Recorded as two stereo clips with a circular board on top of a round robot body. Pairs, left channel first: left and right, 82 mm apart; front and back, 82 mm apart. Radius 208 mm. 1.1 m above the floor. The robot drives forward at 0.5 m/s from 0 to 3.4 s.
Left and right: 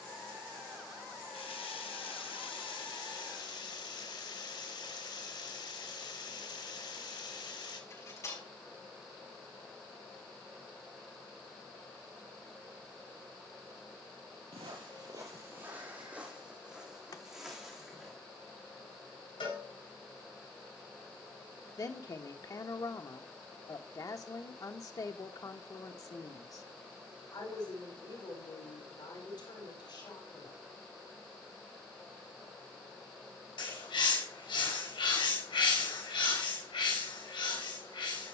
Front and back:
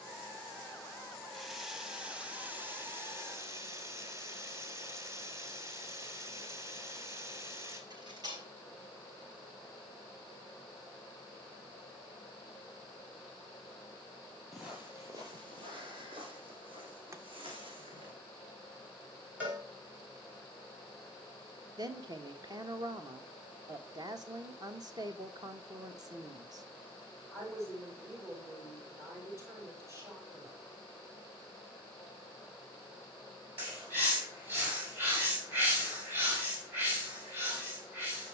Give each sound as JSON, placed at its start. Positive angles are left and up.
{"t": 1.3, "sound": "a running tap", "azimuth_deg": 85, "distance_m": 1.5}
{"t": 7.9, "sound": "cutlery clinking", "azimuth_deg": 140, "distance_m": 5.5}
{"t": 14.5, "sound": "footsteps", "azimuth_deg": -95, "distance_m": 1.4}
{"t": 17.1, "sound": "chopping", "azimuth_deg": 130, "distance_m": 1.2}
{"t": 19.4, "sound": "a cowbell", "azimuth_deg": 100, "distance_m": 7.5}
{"t": 21.8, "sound": "a woman speaking", "azimuth_deg": 135, "distance_m": 1.2}
{"t": 27.3, "sound": "a woman speaking", "azimuth_deg": 120, "distance_m": 8.5}
{"t": 33.6, "sound": "a bird", "azimuth_deg": 110, "distance_m": 6.0}